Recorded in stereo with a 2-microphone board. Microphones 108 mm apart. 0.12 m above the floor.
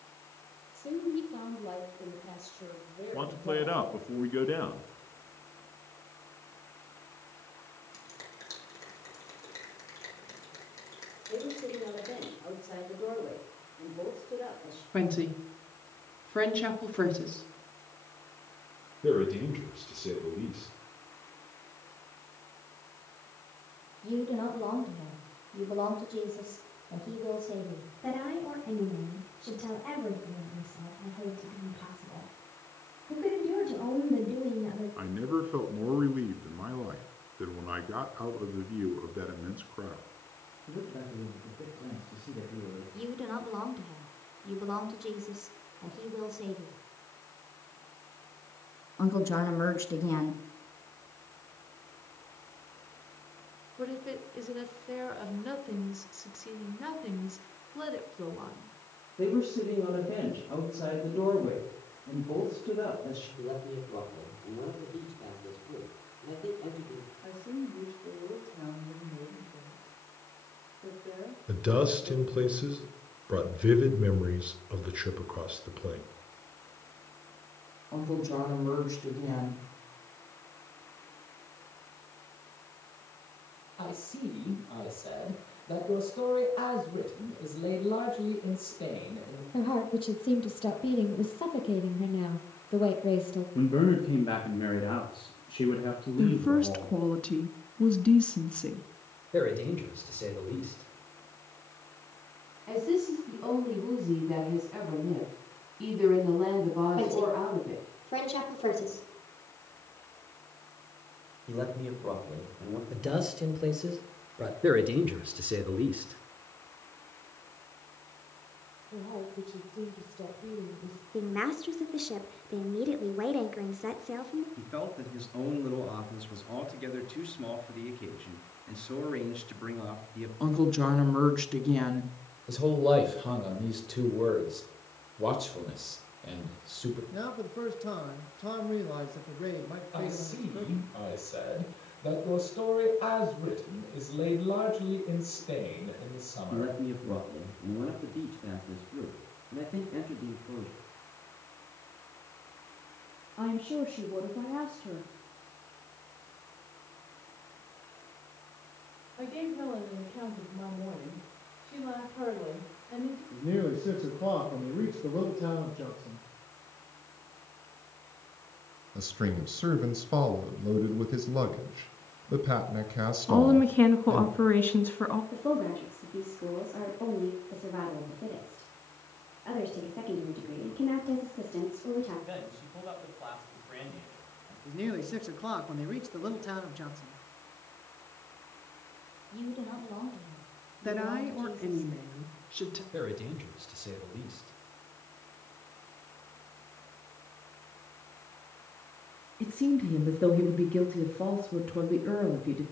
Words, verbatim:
Soon he found life in the pasture very Want to play it out before we go down? They were sitting on a bench outside the doorway, and both stood up as twenty. French apple fritters. Very dangerous, to say the least. You do not belong to him. You belong to Jesus, and he will save you. That I or any man should tell everything of myself I hold to be impossible. Who could endure to own the doing of it? I never felt more relieved in my life than when I got out of the view of that immense crowd. He looked back with a quick glance to see that we were... You do not belong to him. You belong to Jesus, and he will save you. Uncle John emerged again. What if it is an affair of nothings succeeding nothings? Let it flow on. They were sitting on a bench outside the doorway, and both stood up as she left me abruptly, and one of the beach paths grew, and I think entered the... I soon reached the little town of Maiden Falls. But there... The dust in places brought vivid memories of the trip across the plain. Uncle John emerged again. I see, I said, that your story as written is laid largely in Spain. Her heart, which had seemed to stop beating, was suffocating her now. The white gray still... When Bernard came back and married Alice, she would have to leave. The first quality was decency. Very dangerous, to say the least. As this is the only Woozy that has ever lived, either in the land of Oz Quincy. Or out of it. French apple fritters. He left me abruptly, and what the dust in places brought very dangerous, to say the least. Her heart, which had seemed to stop beating, was... Being masters of the ship, they immediately weighed anchor and set sail from... He felt that his own little office was altogether too small for the occasion, and so arranged to bring off the... Uncle John emerged again. His whole life hung on these two words, watchfulness and super... Now for the first time, Tom realized that the raid might fade... I see, I said, that your story as written is laid largely in Spain in the summer. He left me abruptly and went up the beach past this group, and I think entered the enclosure. I am sure she would if I asked her. I gave Helen an account of my morning. She laughed heartily, and it was nearly six o'clock when we reached the little town of Judson. A string of servants followed, loaded with his luggage. The Patna cast off. All the mechanical and operations for all the full graduates of these schools are only the survival of the fittest. Others take a secondary degree and can act as assistants or retire. Then she pulled out the flask of brandy. It was nearly six o'clock when they reached the little town of Johnson. You do not belong to him. That I or Jesus. Any man should... T Very dangerous, to say the least. It seemed to him as though he would be guilty of falsehood toward the Earl if he did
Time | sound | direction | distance
0.8 | a woman speaking | 65° left (ahead or behind) | 3 m
3.1 | a man speaking | 25° left (ahead or behind) | 1.3 m
7.9 | a finger snap | 30° left (ahead or behind) | 5.5 m
11.3 | a woman speaking | 15° left (ahead or behind) | 9 m
14.9 | a woman speaking | 10° left (ahead or behind) | 2 m
19.0 | a man speaking | 5° left (ahead or behind) | 8.5 m
24.0 | a woman speaking | 55° left (ahead or behind) | 7 m
28.0 | a woman speaking | 10° left (ahead or behind) | 6 m
35.0 | a man speaking | 15° right (ahead or behind) | 1.1 m
40.7 | a man speaking | 35° left (ahead or behind) | 4.5 m
42.9 | a woman speaking | 5° right (ahead or behind) | 1.7 m
49.0 | a woman speaking | 25° left (ahead or behind) | 1.9 m
53.8 | a woman speaking | 5° right (ahead or behind) | 1.8 m
59.2 | a woman speaking | 35° left (ahead or behind) | 7.5 m
63.4 | a man speaking | 70° left (ahead or behind) | 6.5 m
67.2 | a woman speaking | 20° left (ahead or behind) | 9 m
71.5 | a man speaking | 10° right (ahead or behind) | 1.9 m
77.9 | a woman speaking | 35° left (ahead or behind) | 6 m
83.8 | a man speaking | 60° left (ahead or behind) | 7 m
89.5 | a woman speaking | 55° left (ahead or behind) | 3 m
93.5 | a man speaking | 50° left (ahead or behind) | 1.8 m
96.2 | a woman speaking | 10° left (ahead or behind) | 1.1 m
99.3 | a man speaking | 15° left (ahead or behind) | 5.5 m
102.7 | a woman speaking | 5° right (ahead or behind) | 6.5 m
107.0 | a woman speaking | 70° left (ahead or behind) | 7 m
111.5 | a man speaking | 5° left (ahead or behind) | 5.5 m
112.9 | a man speaking | 5° right (ahead or behind) | 2 m
114.6 | a man speaking | 15° right (ahead or behind) | 1.2 m
118.9 | a woman speaking | 60° left (ahead or behind) | 7.5 m
121.1 | a woman speaking | centre (ahead or behind) | 1.5 m
124.6 | a man speaking | 10° left (ahead or behind) | 2 m
130.4 | a woman speaking | 5° left (ahead or behind) | 1.4 m
132.5 | a man speaking | centre (ahead or behind) | 4 m
137.1 | a man speaking | 40° left (ahead or behind) | 2 m
139.9 | a man speaking | 75° left (ahead or behind) | 7 m
146.5 | a man speaking | 20° left (ahead or behind) | 2.5 m
153.4 | a woman speaking | 15° left (ahead or behind) | 2.5 m
159.2 | a woman speaking | 20° left (ahead or behind) | 8 m
163.3 | a man speaking | 35° left (ahead or behind) | 3 m
168.9 | a man speaking | 30° right (ahead or behind) | 1.2 m
173.3 | a woman speaking | 20° left (ahead or behind) | 1.4 m
175.3 | a woman speaking | 20° left (ahead or behind) | 4 m
182.3 | a man speaking | centre (ahead or behind) | 7.5 m
184.7 | a man speaking | 5° left (ahead or behind) | 1.3 m
189.3 | a woman speaking | 55° left (ahead or behind) | 3.5 m
190.8 | a woman speaking | 10° left (ahead or behind) | 1.8 m
192.9 | a man speaking | 10° right (ahead or behind) | 3 m
199.4 | a woman speaking | 15° left (ahead or behind) | 2.0 m